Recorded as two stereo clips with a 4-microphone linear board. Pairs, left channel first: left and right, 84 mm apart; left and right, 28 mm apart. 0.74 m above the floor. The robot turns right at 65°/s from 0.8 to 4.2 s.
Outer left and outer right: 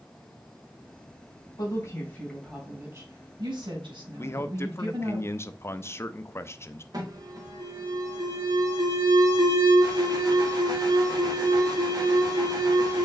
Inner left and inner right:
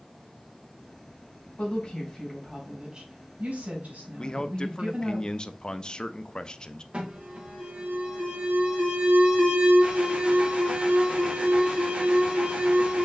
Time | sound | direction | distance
1.6 | a woman speaking | 125° left | 4.5 m
4.2 | a man speaking | 30° left (ahead or behind) | 0.6 m
6.9 | an alarm | 50° right (ahead or behind) | 4 m